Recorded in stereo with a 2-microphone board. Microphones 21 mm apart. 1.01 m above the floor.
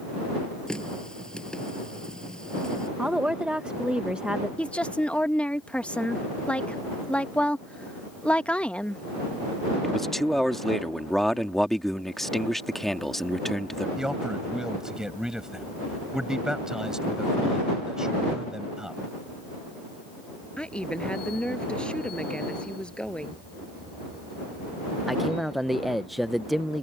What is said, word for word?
All the Orthodox believers have it. He's just an ordinary person. Like, like, well, like I am. It was two hours later when Rod and Wabigoon extinguished the candles and returned to the... The operant will to get rid of them would be baptized with a fire that should burn them up. I even had the nerve to shoot him again as he was going. I came out on the edge of the dimly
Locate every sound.
0.7 s a running tap: 40° left (ahead or behind)
3.0 s a woman speaking: 55° right (ahead or behind)
4.6 s a woman speaking: 70° left (ahead or behind)
9.8 s a man speaking: 15° left (ahead or behind)
14.0 s a man speaking: 30° right (ahead or behind)
20.6 s a woman speaking: 55° left (ahead or behind)
25.1 s a man speaking: centre (ahead or behind)